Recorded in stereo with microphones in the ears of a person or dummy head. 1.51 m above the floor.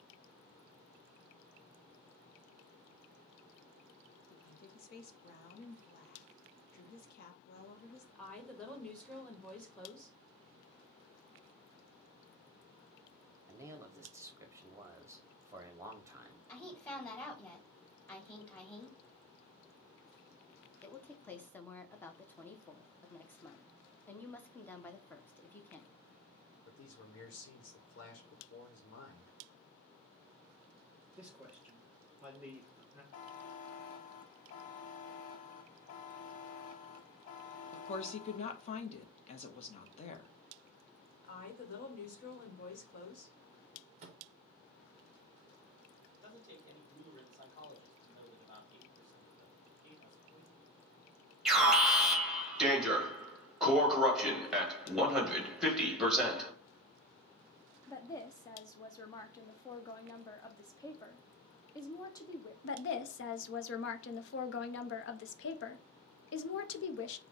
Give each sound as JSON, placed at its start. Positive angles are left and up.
{"t": 4.3, "sound": "a woman speaking", "side_deg": 55, "distance_m": 1.0}
{"t": 8.2, "sound": "a woman speaking", "side_deg": 10, "distance_m": 1.5}
{"t": 13.5, "sound": "a man speaking", "side_deg": -20, "distance_m": 1.0}
{"t": 16.5, "sound": "a woman speaking", "side_deg": 20, "distance_m": 3.0}
{"t": 20.8, "sound": "a woman speaking", "side_deg": 10, "distance_m": 0.7}
{"t": 26.6, "sound": "a man speaking", "side_deg": 70, "distance_m": 1.2}
{"t": 31.2, "sound": "a man speaking", "side_deg": -10, "distance_m": 2.5}
{"t": 33.1, "sound": "a buzzer", "side_deg": 45, "distance_m": 0.6}
{"t": 37.7, "sound": "a woman speaking", "side_deg": 40, "distance_m": 1.0}
{"t": 41.2, "sound": "a woman speaking", "side_deg": 50, "distance_m": 1.3}
{"t": 44.0, "sound": "a microwave", "side_deg": -35, "distance_m": 0.5}
{"t": 46.2, "sound": "a man speaking", "side_deg": 25, "distance_m": 3.0}
{"t": 51.5, "sound": "an alarm", "side_deg": 0, "distance_m": 1.5}
{"t": 57.9, "sound": "a woman speaking", "side_deg": 20, "distance_m": 0.6}
{"t": 62.6, "sound": "a woman speaking", "side_deg": 70, "distance_m": 0.8}